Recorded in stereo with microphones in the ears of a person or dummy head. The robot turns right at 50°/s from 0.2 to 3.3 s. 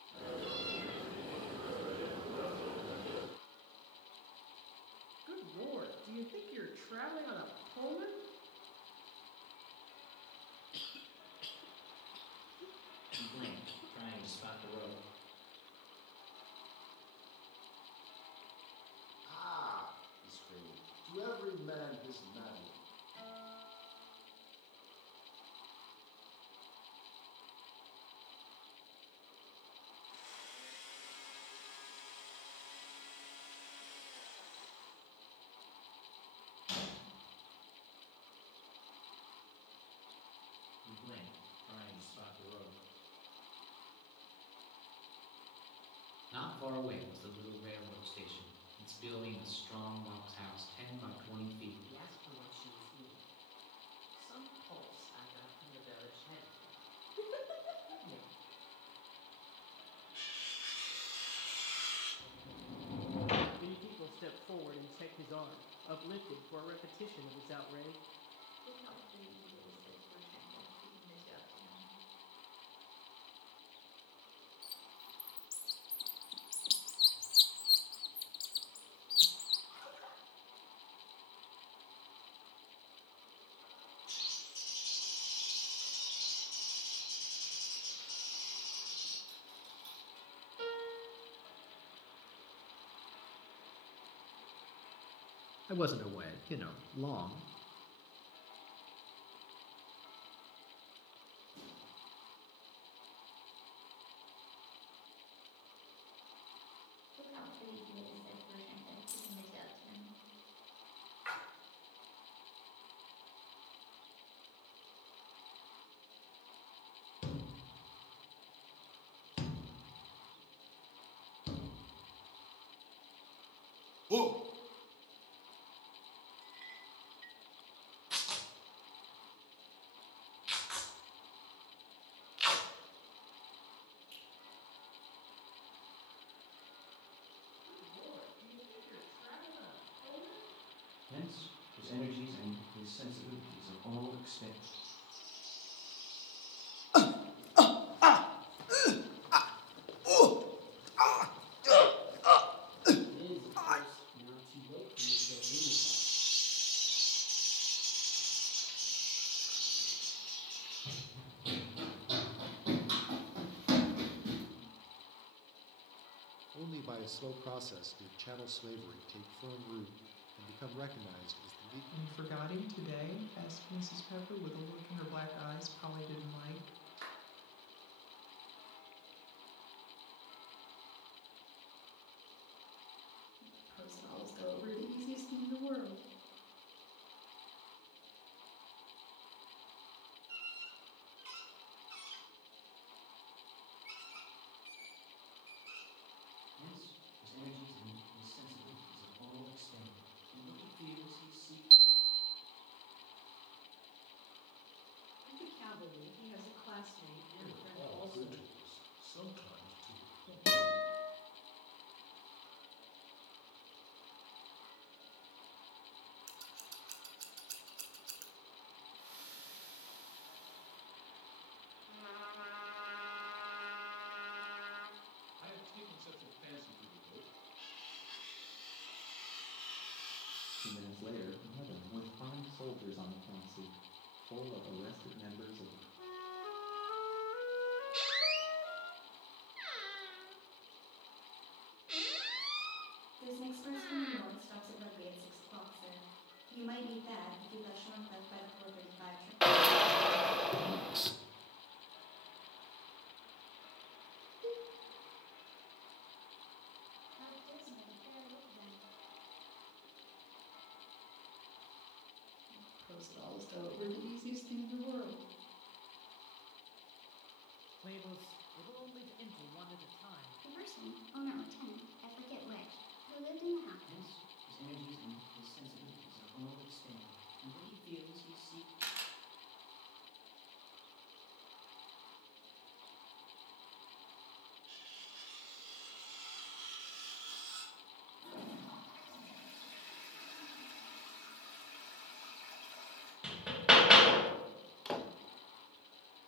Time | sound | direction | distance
0.4 | a cat meowing | 35° right | 3 m
5.3 | a woman speaking | 55° right (ahead or behind) | 1.0 m
10.7 | a cough | 55° left (ahead or behind) | 0.7 m
13.2 | a man speaking | 40° left (ahead or behind) | 4 m
19.2 | a man speaking | 30° left (ahead or behind) | 1.6 m
23.1 | a guitar | 20° right (ahead or behind) | 3 m
30.0 | a blender | 45° left (ahead or behind) | 1.3 m
36.7 | a gunshot | 45° left (ahead or behind) | 1.9 m
40.8 | a man speaking | 50° left (ahead or behind) | 4 m
46.3 | a man speaking | 10° right (ahead or behind) | 4 m
51.9 | a man speaking | 30° left (ahead or behind) | 2 m
57.2 | a giggle | 25° left (ahead or behind) | 0.9 m
60.1 | cutlery clinking | 30° left (ahead or behind) | 3 m
62.2 | a sliding door | 30° left (ahead or behind) | 0.5 m
63.6 | a man speaking | 70° left (ahead or behind) | 0.6 m
68.7 | a woman speaking | 55° left (ahead or behind) | 3 m
74.6 | a bird | 30° left (ahead or behind) | 0.7 m
79.7 | a splash | 15° left (ahead or behind) | 3.5 m
84.1 | a bird | 25° left (ahead or behind) | 1.8 m
89.3 | a dropped coin | 60° right (ahead or behind) | 3.5 m
90.6 | a piano | 60° right (ahead or behind) | 1.4 m
95.7 | a man speaking | 10° left (ahead or behind) | 0.5 m
101.5 | an explosion | 35° right (ahead or behind) | 3 m
107.2 | a woman speaking | 20° right (ahead or behind) | 4 m
109.1 | keys jangling | 70° left (ahead or behind) | 1.0 m
111.2 | a splash | 5° right (ahead or behind) | 2 m
117.2 | a thud | 45° left (ahead or behind) | 1.1 m
124.1 | a shout | 15° right (ahead or behind) | 0.6 m
126.4 | a clink | 40° right (ahead or behind) | 0.6 m
128.1 | tearing paper | centre (ahead or behind) | 1.2 m
134.1 | a finger snap | 45° right (ahead or behind) | 4 m
137.6 | a woman speaking | 25° right (ahead or behind) | 4 m
141.1 | a man speaking | 25° right (ahead or behind) | 1.2 m
144.6 | a bird | 30° left (ahead or behind) | 3.5 m
146.9 | a shout | 60° left (ahead or behind) | 0.6 m
153.1 | a man speaking | 30° right (ahead or behind) | 4 m
155.0 | a bird | 10° left (ahead or behind) | 2.5 m
160.8 | running footsteps | 25° right (ahead or behind) | 2.0 m
166.5 | a man speaking | 25° right (ahead or behind) | 0.7 m
171.9 | a woman speaking | 80° left | 1.3 m
177.0 | a clap | 70° right (ahead or behind) | 2.5 m
183.4 | a woman speaking | 70° left (ahead or behind) | 2.5 m
190.3 | a squeak | 15° right (ahead or behind) | 1.4 m
196.6 | a man speaking | 55° right (ahead or behind) | 2.5 m
201.7 | a chime | 30° right (ahead or behind) | 0.5 m
205.2 | a woman speaking | 35° left (ahead or behind) | 4 m
207.4 | a man speaking | 65° left (ahead or behind) | 1.8 m
210.5 | a guitar | 60° left (ahead or behind) | 1.5 m
216.3 | scissors | 70° right (ahead or behind) | 0.8 m
219.0 | frying | 15° right (ahead or behind) | 4 m
221.9 | a trumpet | 85° left | 1.2 m
225.4 | a man speaking | 70° right (ahead or behind) | 2 m
227.6 | cutlery clinking | 5° left (ahead or behind) | 1.8 m
230.6 | a man speaking | 15° left (ahead or behind) | 1.1 m
236.0 | a flute | 80° left | 0.6 m
237.9 | a squeak | 5° right (ahead or behind) | 1.0 m
243.2 | a woman speaking | 15° right (ahead or behind) | 2.5 m
249.4 | a drill | 5° right (ahead or behind) | 0.8 m
254.4 | a cowbell | 50° right (ahead or behind) | 1.4 m
257.2 | a woman speaking | 65° right (ahead or behind) | 1.4 m
262.5 | a woman speaking | 35° right (ahead or behind) | 2.5 m
267.8 | a man speaking | 15° left (ahead or behind) | 0.8 m
270.4 | a woman speaking | 85° left | 1.5 m
273.9 | a man speaking | centre (ahead or behind) | 2 m
278.8 | a camera shutter | 15° right (ahead or behind) | 1.6 m
284.7 | cutlery clinking | 65° right (ahead or behind) | 1.7 m
288.2 | a toilet flushing | 15° left (ahead or behind) | 4.5 m
293.2 | hammering | 5° right (ahead or behind) | 1.3 m
294.9 | a door slam | centre (ahead or behind) | 0.8 m